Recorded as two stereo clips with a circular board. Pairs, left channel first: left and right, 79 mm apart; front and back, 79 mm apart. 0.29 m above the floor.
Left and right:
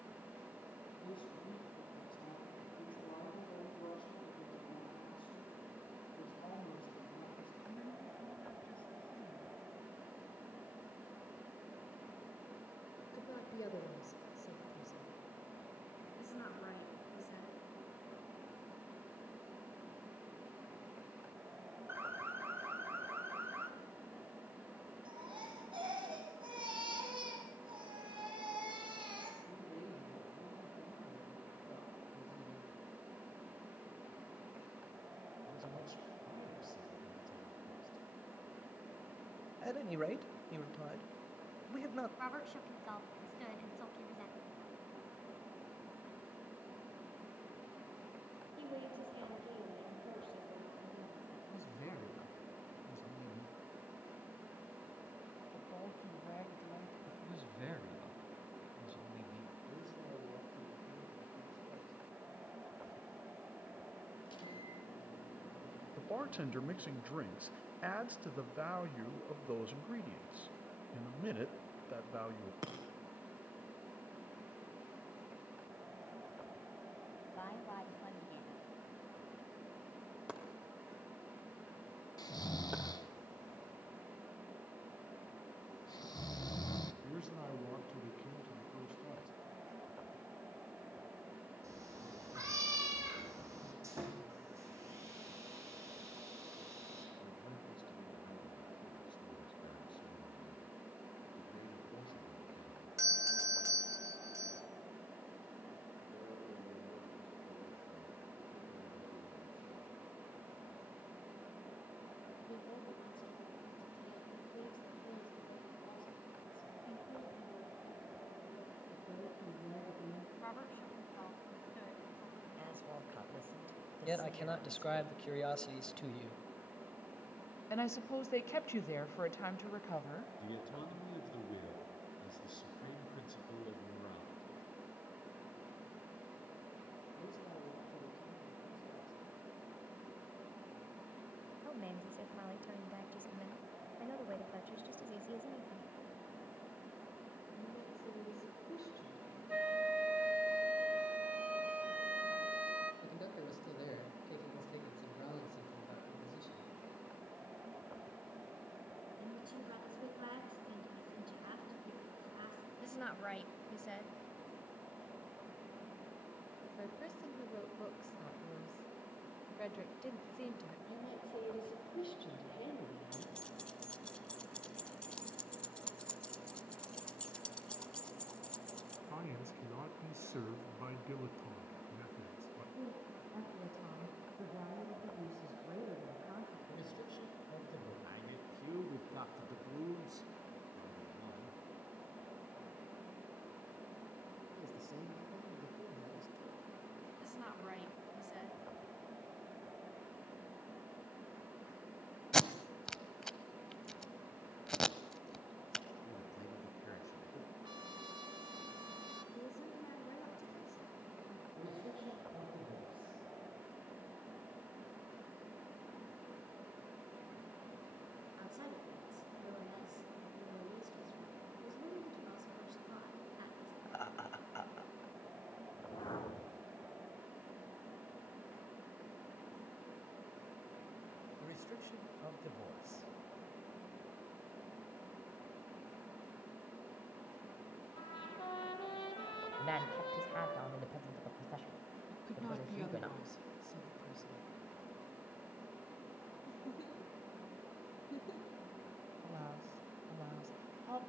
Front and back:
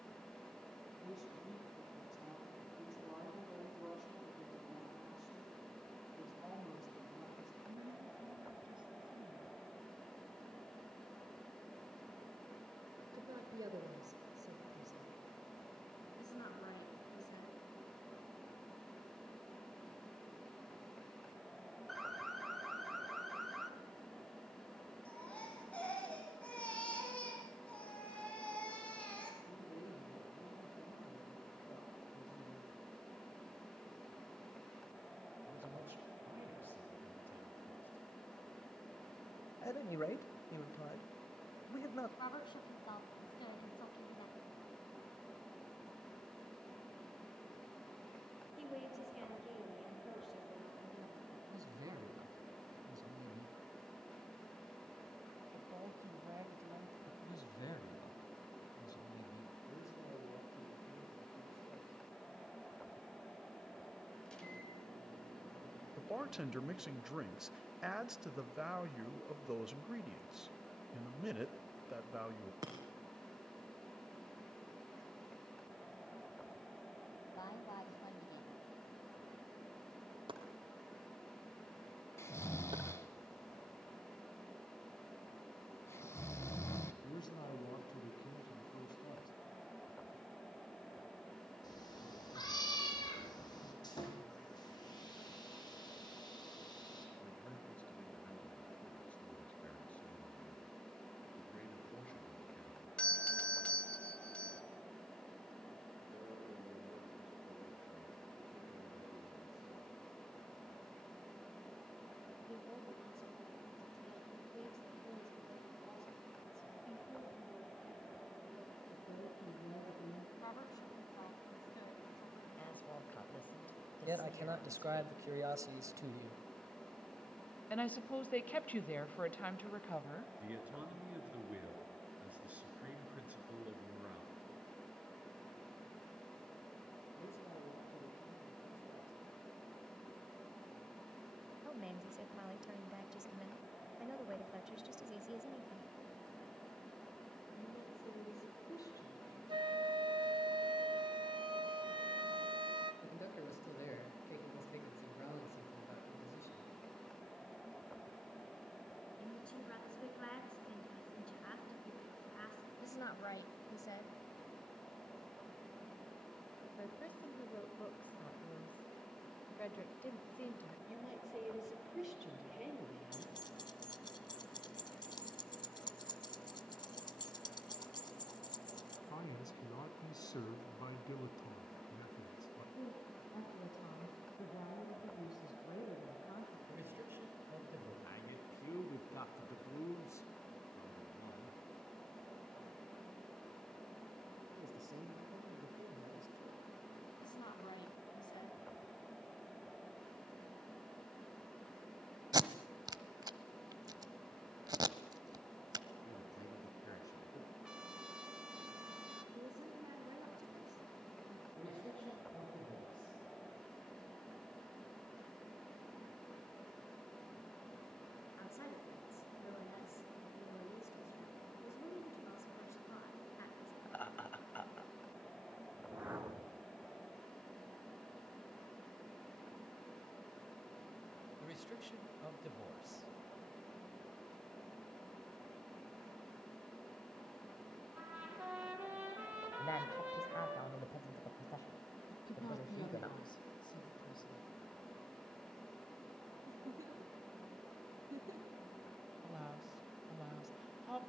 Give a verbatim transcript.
The other ones, said the prisoner. It's not right, he said. At any rate, he replied, we have not... Robert shook himself and stared at himself exactly. He waved his hand at the window and closed his mouth. It was very dark. It was only a week. The bulky, ragged light. It was very dark. It was only a week. Rosemary left him with you in the first place. The bartender mixing drinks adds to the value of those ingredients. In a minute, that value... By and by, the fun began. Bruce and I walked till we came to the first house. With reference to independent outfitters who would experience similar conditions, the greater portion of the county. There were portions, particularly those in Florida. We beg the prosecuting detective to let me include the phrase referring to Wollstonecraft, including the affected overlook. The bulky, ragged man. Robert shook himself and stared at himself. As Walcott listened, yet I cannot describe the curiosities to you. And I suppose they kept you there for a time to recover? The autonomy of the will as the supreme principle of morality. Bruce and I walked till we came to the first house. Oh, Mary, said Polly, turning back just a minute. I know the way to Fletcher's just as easy as anything. You might say it is a Christian way. The conductor was still there, kicking his tickets and growling something about imposition. And the two breakfast lads came racing to ask the people to ask. This is not right, he said. For a person who wrote books, thought Rose, Frederick didn't seem to have... You might say it is a Christian to hang a man. Science cannot be served by dilettante methods, but... If, after a time, the value of the use is greater than the conflict. The restriction connected with Agate Q, we've talked to doubloons. Number one. He has the same pattern of the forehead as Tip. This is not right, he said. He had a plated appearance of Tip. He will send a man right up to fix it. The restriction of the voice. Outside the fence, Louise, Louise Desiree, was waiting to Bell's first thought, hat. The restriction of divorce. The man kept his hat on in the presence of the procession. It could not be otherwise, said the president. Alas, alas, how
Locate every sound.
1.0 s a woman speaking: 90° left, 9.5 m
7.7 s a woman speaking: 165° left, 4 m
13.0 s a woman speaking: 135° left, 4.5 m
16.2 s a woman speaking: 35° left, 4.5 m
21.9 s an alarm: 90° right, 2.5 m
25.1 s a baby crying: 75° right, 6 m
29.4 s a woman speaking: 25° left, 6.5 m
35.5 s a man speaking: 115° right, 6.5 m
39.6 s a man speaking: 5° right, 1.1 m
42.2 s a woman speaking: straight ahead, 2.5 m
48.6 s a woman speaking: 90° right, 7.5 m
51.3 s a man speaking: 145° left, 3 m
55.5 s a woman speaking: 140° left, 2.0 m
57.1 s a man speaking: 20° right, 2.0 m
59.7 s a man speaking: 50° right, 7.5 m
64.2 s a microwave: 80° left, 6 m
66.0 s a man speaking: 110° right, 0.9 m
72.6 s breaking glass: 130° right, 5.5 m
77.3 s a woman speaking: 25° left, 2 m
80.3 s chopping: 165° right, 3 m
82.2 s snoring: 55° left, 1.0 m
87.0 s a man speaking: 15° right, 3 m
91.6 s a cat meowing: 35° right, 5.5 m
93.8 s sawing: 35° right, 5.5 m
97.2 s a man speaking: 75° left, 4.5 m
103.0 s a doorbell: 70° right, 2.0 m
106.1 s a man speaking: 100° right, 6 m
112.5 s a woman speaking: 85° left, 7.5 m
118.9 s a woman speaking: 15° left, 5 m
120.4 s a woman speaking: 25° left, 2.5 m
122.6 s a woman speaking: 50° right, 1.5 m
124.0 s a man speaking: 165° left, 1.1 m
127.7 s a woman speaking: 60° left, 1.2 m
130.4 s a man speaking: 110° left, 4 m
137.2 s a man speaking: 60° left, 6 m
141.7 s a woman speaking: 110° right, 1.1 m
147.6 s a woman speaking: 45° left, 7.5 m
149.5 s a flute: 165° right, 1.5 m
153.0 s a man speaking: 55° left, 5 m
159.2 s a woman speaking: 80° right, 4.5 m
162.8 s a woman speaking: 15° left, 1.2 m
166.8 s a woman speaking: 25° left, 1.4 m
170.9 s a woman speaking: 95° left, 7 m
173.1 s keys jangling: 15° left, 1.3 m
179.1 s a man speaking: 35° right, 2 m
182.8 s a woman speaking: 35° right, 3.5 m
186.7 s a man speaking: 115° left, 6 m
188.1 s a man speaking: 50° right, 2.5 m
194.6 s a man speaking: 135° right, 5 m
197.2 s a woman speaking: 10° right, 2.5 m
202.3 s tape being pulled: 170° left, 0.9 m
206.1 s a man speaking: 45° left, 3 m
207.6 s a trumpet: 100° right, 2.5 m
209.3 s a woman speaking: 130° left, 4 m
211.6 s a man speaking: 80° right, 8.5 m
218.4 s a woman speaking: 55° right, 5 m
223.8 s laughter: 55° left, 1.6 m
225.8 s a whoosh: 110° left, 3.5 m
231.4 s a man speaking: 95° right, 1.4 m
237.9 s a trumpet: 105° left, 6 m
239.6 s a woman speaking: 10° right, 1.6 m
242.1 s a woman speaking: 10° left, 2.5 m
246.4 s a giggle: 130° left, 3.5 m
249.2 s a woman speaking: 100° right, 1.7 m